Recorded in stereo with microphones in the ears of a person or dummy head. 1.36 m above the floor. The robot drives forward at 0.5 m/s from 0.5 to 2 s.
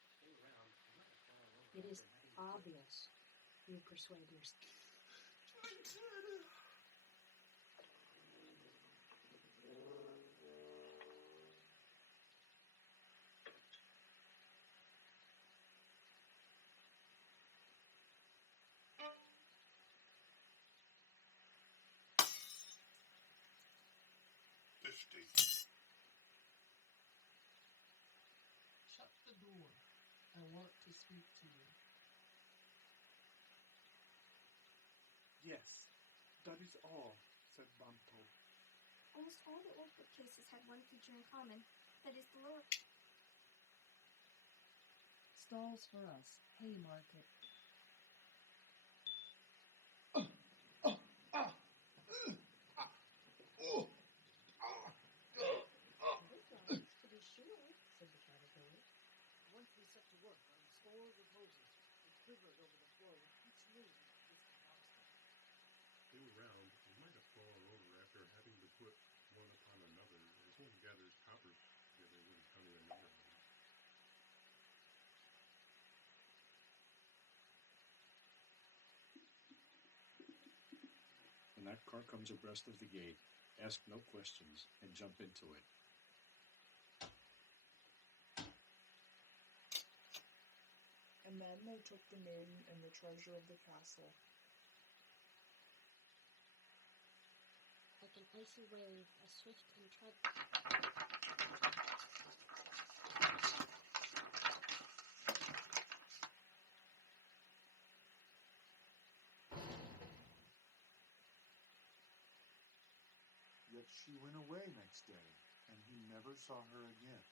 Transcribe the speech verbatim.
It is obvious, you persuade yourself. Fifty. Shut the door. I want to speak to you. Yes, that is all, said Banto. Almost all the old bookcases had one feature in common. That is the lower... Stalls for us. Haymarket. Oh, oh, ah, uh, ah, oh, ah, uh, uh, to be sure, said the caterpillar. Once we set to work on scores of hoses, it quivered over the floor with each move of this monster. In round, we might have fallen over after having to put one upon another as one gathers coppers together when counting a number of them. When that car comes abreast of the gate, ask no questions and jump into it. And then they took the maiden and the treasure of the castle. Like an icy wave, a swift and tread. Yet she went away next day, and he never saw her again.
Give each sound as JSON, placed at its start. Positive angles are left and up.
{"t": 0.2, "sound": "a man speaking", "side_deg": -55, "distance_m": 1.2}
{"t": 1.7, "sound": "a woman speaking", "side_deg": -10, "distance_m": 1.2}
{"t": 4.6, "sound": "a sneeze", "side_deg": -5, "distance_m": 0.9}
{"t": 7.8, "sound": "a squeak", "side_deg": 65, "distance_m": 0.6}
{"t": 13.7, "sound": "a piano", "side_deg": -5, "distance_m": 2.0}
{"t": 19.0, "sound": "a violin", "side_deg": -35, "distance_m": 0.5}
{"t": 22.2, "sound": "breaking glass", "side_deg": 50, "distance_m": 1.1}
{"t": 24.8, "sound": "a man speaking", "side_deg": 10, "distance_m": 1.7}
{"t": 28.9, "sound": "a woman speaking", "side_deg": -5, "distance_m": 2.0}
{"t": 35.4, "sound": "a man speaking", "side_deg": -30, "distance_m": 0.8}
{"t": 39.1, "sound": "a woman speaking", "side_deg": 70, "distance_m": 0.9}
{"t": 42.7, "sound": "dripping", "side_deg": 60, "distance_m": 0.7}
{"t": 45.4, "sound": "a woman speaking", "side_deg": 65, "distance_m": 0.5}
{"t": 47.4, "sound": "a bell", "side_deg": 65, "distance_m": 0.6}
{"t": 50.1, "sound": "a shout", "side_deg": -25, "distance_m": 0.6}
{"t": 56.2, "sound": "a woman speaking", "side_deg": 30, "distance_m": 1.1}
{"t": 59.4, "sound": "a man speaking", "side_deg": -25, "distance_m": 1.1}
{"t": 66.1, "sound": "a man speaking", "side_deg": -50, "distance_m": 0.7}
{"t": 72.9, "sound": "dishes clattering", "side_deg": -25, "distance_m": 1.1}
{"t": 79.2, "sound": "boiling", "side_deg": -10, "distance_m": 1.1}
{"t": 81.6, "sound": "a man speaking", "side_deg": -5, "distance_m": 0.9}
{"t": 87.0, "sound": "an alarm clock", "side_deg": -5, "distance_m": 2.0}
{"t": 89.7, "sound": "a camera shutter", "side_deg": -20, "distance_m": 2.0}
{"t": 91.2, "sound": "a woman speaking", "side_deg": -50, "distance_m": 1.2}
{"t": 98.0, "sound": "a woman speaking", "side_deg": -25, "distance_m": 0.5}
{"t": 100.2, "sound": "a rattle", "side_deg": -75, "distance_m": 0.6}
{"t": 105.3, "sound": "a pop", "side_deg": 15, "distance_m": 0.8}
{"t": 109.5, "sound": "an explosion", "side_deg": -30, "distance_m": 2.0}
{"t": 113.7, "sound": "a man speaking", "side_deg": -25, "distance_m": 0.7}